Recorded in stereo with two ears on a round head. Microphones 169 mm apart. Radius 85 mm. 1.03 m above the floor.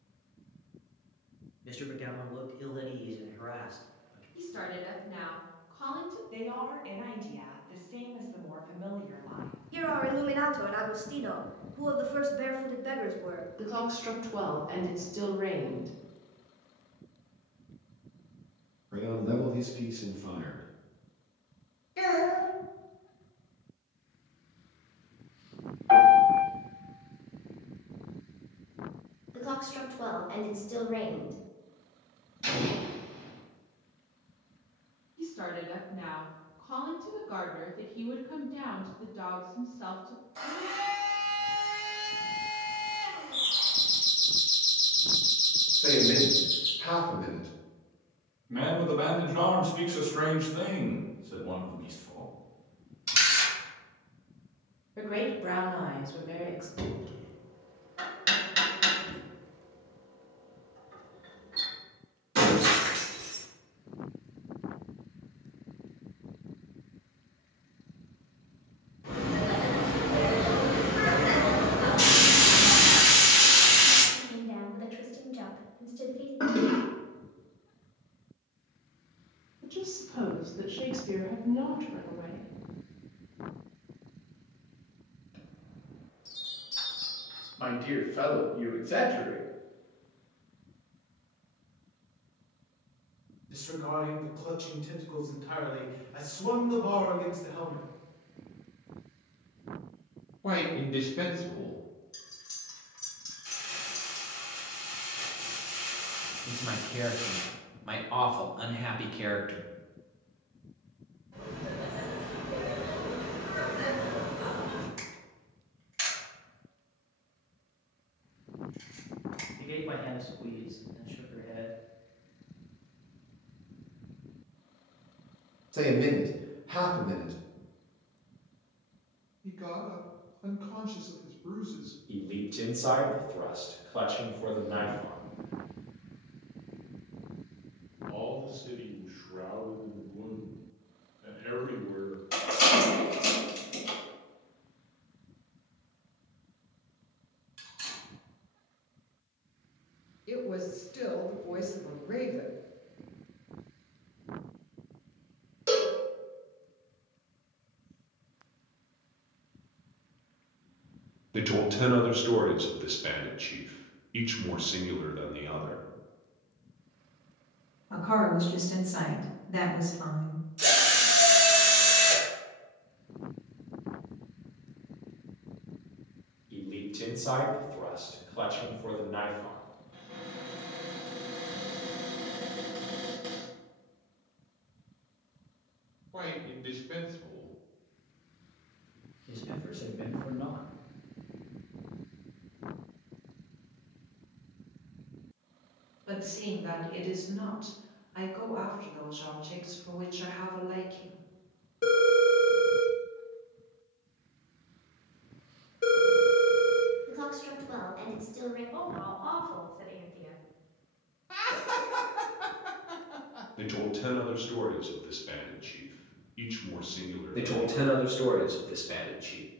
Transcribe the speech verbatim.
mister McGowan looked ill at ease and harassed. Okay. He started up now, calling to. They are, in idea, the same as the more familiar line. Here are Illuminato and Agostino, who of the first barefooted beggars were. The clock struck twelve, and it still rained. Crayon leveled his piece and fired. The clock struck twelve, and it still rained. He started up now, calling to the gardener that he would come down to the dogs himself to. Say a minute, half a minute. Man with the bandaged arm speaks a strange thing, said one of the beast folk. Her great brown eyes were very ex- He came down with a twisting jump and stood facing. Just suppose that Shakespeare had not run away. My dear fellow, you exaggerate. Disregarding the clutching tentacles entirely, I swung the bar against the helmet. Quite indispensable. Into my character, my awful, unhappy character. She gave my hand a squeeze and shook her head. Say a minute, half a minute. He got up, unconscious of his bruises. He leaped inside the thrust, clutching for the knife arm. All the city was shrouded in gloom, and everywhere it was still the voice of a raven. They told ten other stories of this bandit chief, each more singular than the other. Akara was just in sight. That was fine. He leaped inside the thrust, clutching for the knife arm. Quite indispensable. His efforts had been for naught. But seeing that it is not, I go after those objects for which I have a liking. The clock struck twelve, and it still rang. Oh, how awful, said Anthea. They told ten other stories of this bandit chief, each more singular They than told the ten other. other stories of this bandit chief.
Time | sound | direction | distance
1.6 | a man speaking | 55° left (ahead or behind) | 0.5 m
4.3 | a woman speaking | 80° left | 0.9 m
6.3 | a woman speaking | 30° right (ahead or behind) | 0.9 m
9.7 | a woman speaking | 65° right (ahead or behind) | 0.5 m
13.6 | a woman speaking | 15° right (ahead or behind) | 0.5 m
18.9 | a man speaking | 10° right (ahead or behind) | 1.0 m
22.0 | a child speaking | 60° left (ahead or behind) | 1.0 m
25.9 | a piano | 25° right (ahead or behind) | 1.6 m
29.3 | a woman speaking | 10° left (ahead or behind) | 0.8 m
32.4 | an explosion | 25° right (ahead or behind) | 1.7 m
35.2 | a woman speaking | 20° left (ahead or behind) | 1.0 m
40.4 | a blender | 35° right (ahead or behind) | 1.0 m
43.3 | a doorbell | 30° left (ahead or behind) | 1.2 m
45.8 | a man speaking | 40° left (ahead or behind) | 1.1 m
48.5 | a man speaking | 15° right (ahead or behind) | 1.8 m
53.1 | a camera shutter | 15° right (ahead or behind) | 1.6 m
55.0 | a woman speaking | 15° left (ahead or behind) | 0.9 m
56.8 | knocking | 75° right (ahead or behind) | 1.1 m
62.4 | breaking glass | 60° right (ahead or behind) | 1.1 m
69.0 | laughter | 55° left (ahead or behind) | 1.1 m
72.0 | frying | 20° left (ahead or behind) | 1.0 m
74.1 | a woman speaking | 40° left (ahead or behind) | 1.2 m
76.4 | a toilet flushing | 25° left (ahead or behind) | 0.8 m
79.6 | a woman speaking | 20° right (ahead or behind) | 0.8 m
85.3 | a chime | 40° left (ahead or behind) | 1.0 m
87.6 | a man speaking | 35° left (ahead or behind) | 1.2 m
93.5 | a man speaking | 55° left (ahead or behind) | 1.6 m
100.4 | a man speaking | 40° left (ahead or behind) | 0.6 m
102.1 | cutlery clinking | 20° left (ahead or behind) | 0.8 m
103.5 | crumpling | 45° left (ahead or behind) | 1.6 m
106.5 | a man speaking | 5° right (ahead or behind) | 0.6 m
111.3 | laughter | 15° right (ahead or behind) | 1.6 m
115.0 | a camera shutter | 20° right (ahead or behind) | 1.7 m
119.6 | a man speaking | 20° left (ahead or behind) | 1.1 m
125.7 | a man speaking | 30° right (ahead or behind) | 0.9 m
129.4 | a woman speaking | 20° right (ahead or behind) | 0.5 m
132.1 | a man speaking | 25° right (ahead or behind) | 1.7 m
138.1 | a man speaking | 45° right (ahead or behind) | 1.0 m
142.3 | a rattle | 50° left (ahead or behind) | 1.7 m
147.6 | cutlery clinking | 60° right (ahead or behind) | 1.1 m
150.3 | a woman speaking | 55° left (ahead or behind) | 0.6 m
155.7 | a cowbell | 15° right (ahead or behind) | 0.7 m
161.3 | a man speaking | 35° right (ahead or behind) | 0.5 m
167.9 | a woman speaking | 50° left (ahead or behind) | 1.5 m
170.6 | a drill | 40° right (ahead or behind) | 1.1 m
176.5 | a man speaking | 45° left (ahead or behind) | 1.7 m
179.9 | a cupboard door | 30° right (ahead or behind) | 0.9 m
186.1 | a man speaking | 20° right (ahead or behind) | 1.5 m
189.3 | a man speaking | 50° left (ahead or behind) | 0.7 m
196.1 | a woman speaking | 80° right | 1.1 m
201.8 | a phone ringing | 50° left (ahead or behind) | 0.5 m
207.1 | a woman speaking | 55° right (ahead or behind) | 1.1 m
208.7 | a woman speaking | 45° right (ahead or behind) | 1.0 m
211.3 | laughter | 5° left (ahead or behind) | 0.6 m
213.6 | a man speaking | 30° left (ahead or behind) | 0.6 m
217.3 | a man speaking | 15° left (ahead or behind) | 1.4 m